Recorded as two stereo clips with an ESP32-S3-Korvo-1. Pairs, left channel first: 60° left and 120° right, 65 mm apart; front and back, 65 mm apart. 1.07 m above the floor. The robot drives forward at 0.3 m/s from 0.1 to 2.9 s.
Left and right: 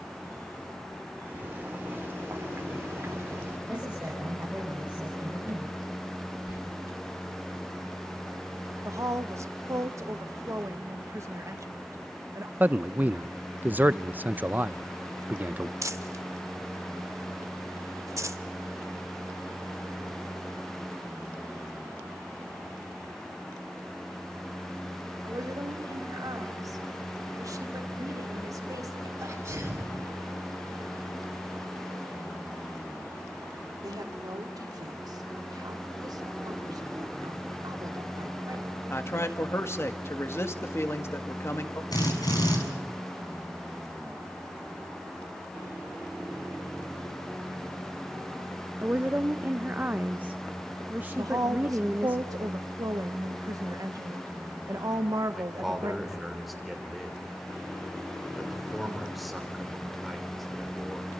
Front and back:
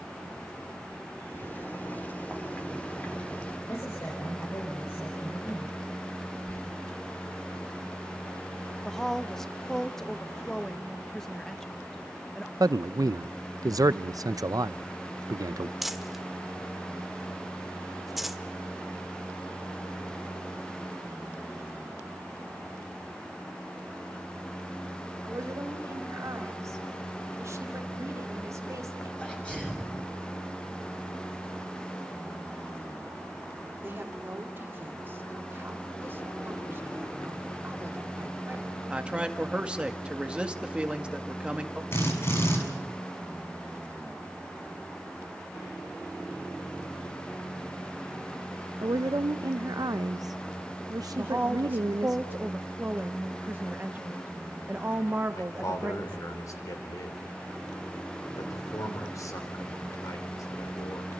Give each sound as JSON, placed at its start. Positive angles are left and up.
{"t": 1.2, "sound": "boiling", "azimuth_deg": -55, "distance_m": 3.0}
{"t": 3.7, "sound": "a woman speaking", "azimuth_deg": -50, "distance_m": 5.5}
{"t": 6.5, "sound": "whispering", "azimuth_deg": 60, "distance_m": 6.0}
{"t": 8.8, "sound": "a woman speaking", "azimuth_deg": -85, "distance_m": 0.9}
{"t": 12.6, "sound": "a man speaking", "azimuth_deg": 180, "distance_m": 0.6}
{"t": 15.8, "sound": "crumpling", "azimuth_deg": -95, "distance_m": 1.1}
{"t": 25.2, "sound": "a woman speaking", "azimuth_deg": -145, "distance_m": 3.0}
{"t": 29.2, "sound": "a sneeze", "azimuth_deg": -70, "distance_m": 6.5}
{"t": 33.8, "sound": "a woman speaking", "azimuth_deg": -125, "distance_m": 2.5}
{"t": 38.9, "sound": "a man speaking", "azimuth_deg": 110, "distance_m": 1.8}
{"t": 41.9, "sound": "a drill", "azimuth_deg": 50, "distance_m": 6.5}
{"t": 48.8, "sound": "a woman speaking", "azimuth_deg": 175, "distance_m": 0.6}
{"t": 51.2, "sound": "a woman speaking", "azimuth_deg": -125, "distance_m": 0.8}
{"t": 55.3, "sound": "a man speaking", "azimuth_deg": -30, "distance_m": 3.5}